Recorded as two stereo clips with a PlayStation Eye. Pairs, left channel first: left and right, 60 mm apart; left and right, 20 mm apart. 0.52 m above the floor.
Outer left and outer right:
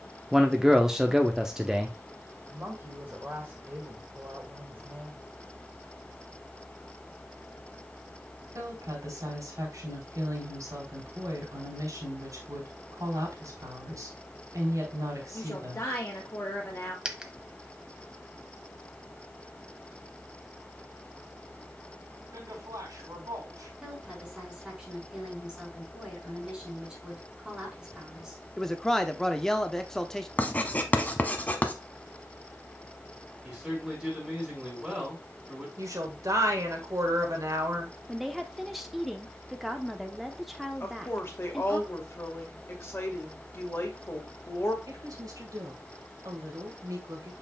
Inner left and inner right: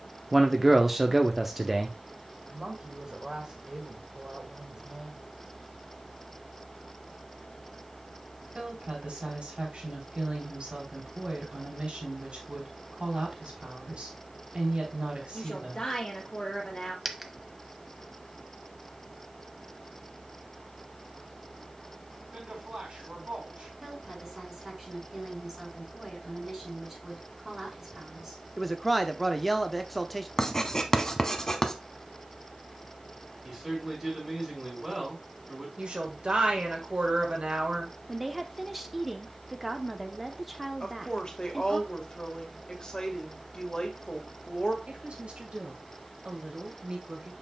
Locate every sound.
0.3 s a man speaking: 10° right (ahead or behind), 0.7 m
2.5 s a woman speaking: 30° right (ahead or behind), 2 m
8.6 s a woman speaking: 65° right (ahead or behind), 3 m
15.3 s a woman speaking: 45° left (ahead or behind), 1.8 m
17.1 s a dropped coin: 15° right (ahead or behind), 0.8 m
22.3 s a man speaking: 75° right (ahead or behind), 3.5 m
23.8 s a woman speaking: 10° right (ahead or behind), 5 m
28.6 s a man speaking: 10° left (ahead or behind), 0.7 m
30.4 s writing: 25° left (ahead or behind), 0.9 m
33.4 s a man speaking: centre (ahead or behind), 4.5 m
35.8 s a woman speaking: 65° right (ahead or behind), 1.8 m
38.1 s a woman speaking: centre (ahead or behind), 1.0 m
40.8 s a woman speaking: 40° left (ahead or behind), 1.9 m
44.9 s a woman speaking: 70° right (ahead or behind), 2 m